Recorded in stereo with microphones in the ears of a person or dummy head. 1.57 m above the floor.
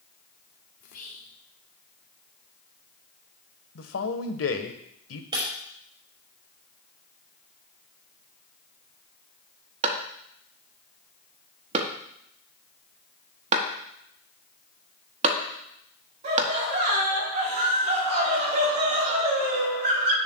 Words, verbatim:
The following day, eat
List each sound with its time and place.
0.8 s whispering: 60° left (ahead or behind), 1.5 m
3.8 s a man speaking: 80° left, 1.4 m
5.3 s breaking glass: 25° right (ahead or behind), 5 m
9.8 s a clap: 40° right (ahead or behind), 1.3 m
16.2 s laughter: 40° right (ahead or behind), 4 m